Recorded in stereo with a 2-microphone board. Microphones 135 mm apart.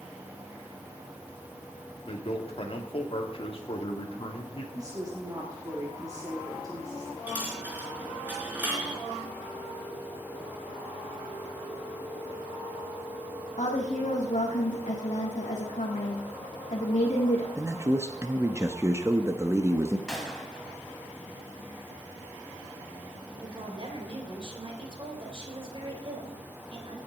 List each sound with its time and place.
2.0 s a man speaking: 45° left (ahead or behind), 2 m
4.7 s a woman speaking: 25° right (ahead or behind), 1.9 m
7.3 s a dropped coin: 15° right (ahead or behind), 3.5 m
13.6 s a woman speaking: 70° left (ahead or behind), 1.6 m
17.6 s a man speaking: 20° right (ahead or behind), 0.7 m
20.1 s a gunshot: 5° left (ahead or behind), 2.5 m
23.4 s a woman speaking: 45° right (ahead or behind), 3 m